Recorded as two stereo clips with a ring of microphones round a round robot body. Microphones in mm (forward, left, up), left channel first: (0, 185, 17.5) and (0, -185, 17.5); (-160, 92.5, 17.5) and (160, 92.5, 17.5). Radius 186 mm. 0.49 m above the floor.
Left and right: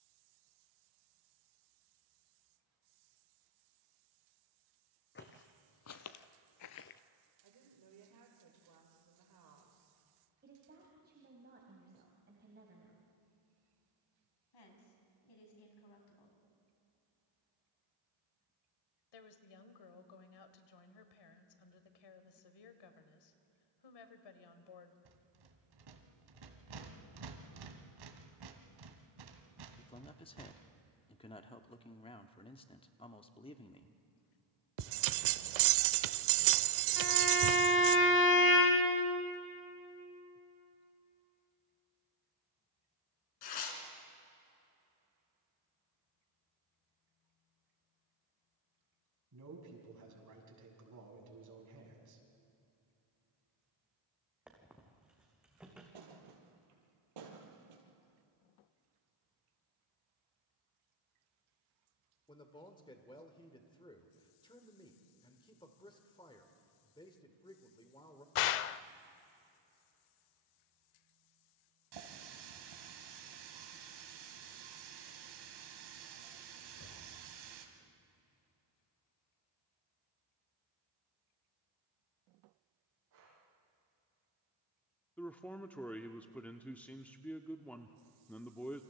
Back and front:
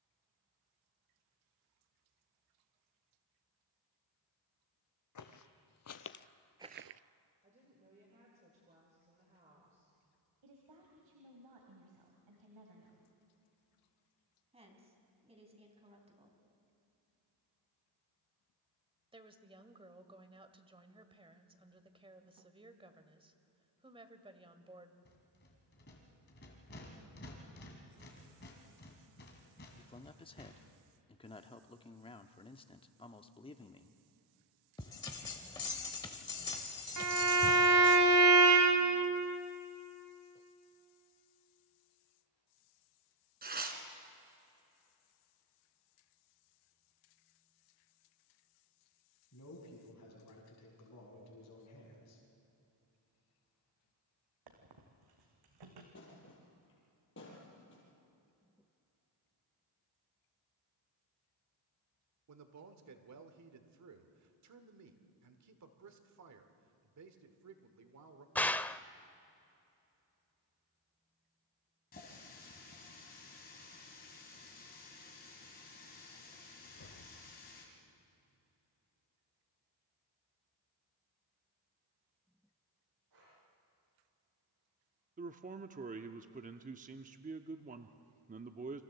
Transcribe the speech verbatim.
I didn't know you had such glasses in the house. It is that which you know not in yourself, and can never know. Hence, it is incorruptible. There was the young girl going out to join her parents under the care of a severe governess, whom everybody on board He flung up his head, and could not help looking round for an instant, almost believing me. No pupil has the right to take the law into his own hands. When the bones get well heated through, turn the meat and keep a brisk fire. Baste it frequently while refining. The reformatory he was put into seems to be a good one, and the boys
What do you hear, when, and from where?
5.2 s footsteps: 150° left, 1.9 m; by 7.0 s 25° left, 0.8 m
7.4 s a woman speaking: 65° right, 2.5 m
10.4 s a woman speaking: 25° right, 3 m
14.5 s a woman speaking: 70° left, 4.5 m
19.1 s a woman speaking: 75° left, 1.9 m
25.1 s a rattle: 115° right, 2.5 m
29.8 s a man speaking: 140° left, 0.9 m
34.8 s a bell: 100° right, 0.7 m
37.0 s a violin: 35° left, 2 m
43.4 s tearing paper: 60° left, 3 m
49.3 s a man speaking: 135° right, 5 m
54.5 s a squeak: 5° right, 3.5 m
55.9 s a thud: 120° right, 4 m
62.3 s a man speaking: 15° left, 1.7 m
68.3 s a gunshot: 95° left, 0.6 m
71.9 s a running tap: 115° right, 2.5 m
76.7 s a whoosh: 140° left, 1.4 m
83.1 s breathing: 45° right, 8 m
85.2 s a man speaking: 10° left, 0.7 m